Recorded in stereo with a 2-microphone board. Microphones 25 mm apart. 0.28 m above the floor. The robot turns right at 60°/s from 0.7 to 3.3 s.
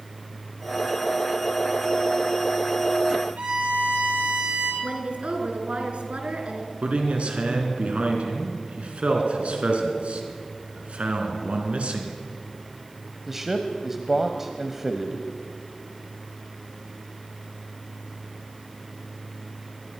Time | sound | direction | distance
3.4 | a violin | 85° right | 4.5 m
4.8 | a woman speaking | 65° right (ahead or behind) | 4 m
6.8 | a man speaking | 70° right (ahead or behind) | 3.5 m
13.3 | a man speaking | 15° right (ahead or behind) | 1.3 m